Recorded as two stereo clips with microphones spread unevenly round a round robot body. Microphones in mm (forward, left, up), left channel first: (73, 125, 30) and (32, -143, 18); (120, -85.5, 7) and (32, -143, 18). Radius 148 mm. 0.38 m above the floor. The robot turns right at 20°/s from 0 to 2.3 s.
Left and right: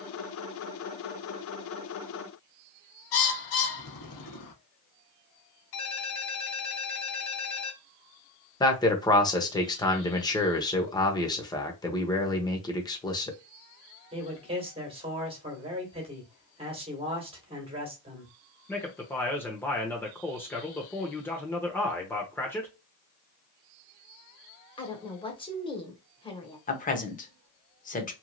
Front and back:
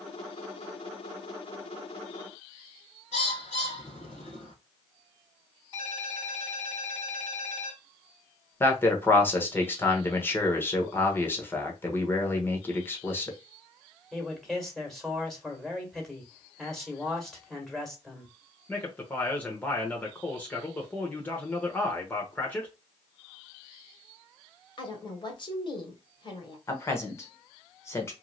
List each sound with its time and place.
3.1 s a bird: 85° left, 0.9 m
5.7 s a ringtone: 85° left, 1.7 m
8.6 s a man speaking: 20° left, 0.9 m
14.1 s a man speaking: 45° right, 1.8 m
18.7 s a man speaking: 5° left, 0.8 m
24.8 s a woman speaking: 10° left, 1.4 m
26.7 s a man speaking: 50° left, 0.9 m